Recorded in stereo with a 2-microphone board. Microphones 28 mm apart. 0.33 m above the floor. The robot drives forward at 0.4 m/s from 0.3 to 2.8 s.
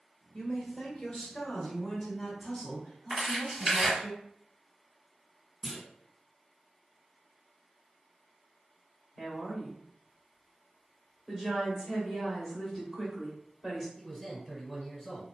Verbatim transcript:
You may thank your stars you weren't in that tussle. Nothing else has helped you. How are you? The giant's heavy eyes lifted quickly, but he was then thirty-one years old.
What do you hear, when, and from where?
0.3 s a man speaking: 20° left (ahead or behind), 0.9 m; by 4.1 s 15° left (ahead or behind), 1.5 m
3.1 s tearing paper: 20° right (ahead or behind), 1.8 m
5.6 s a clunk: 15° right (ahead or behind), 1.1 m
9.2 s a woman speaking: 5° right (ahead or behind), 0.9 m
14.0 s a man speaking: 10° left (ahead or behind), 1.0 m